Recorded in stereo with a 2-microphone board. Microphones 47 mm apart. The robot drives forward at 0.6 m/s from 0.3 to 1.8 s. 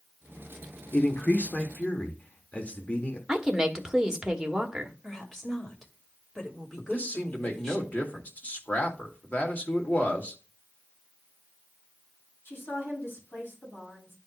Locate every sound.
0.9 s a man speaking: 35° left (ahead or behind), 1.0 m; by 3.2 s 30° left (ahead or behind), 1.1 m
3.3 s a woman speaking: 15° right (ahead or behind), 1.1 m
5.0 s a woman speaking: 10° left (ahead or behind), 2 m
6.8 s a man speaking: 40° left (ahead or behind), 1.6 m
12.4 s a woman speaking: 45° left (ahead or behind), 5.5 m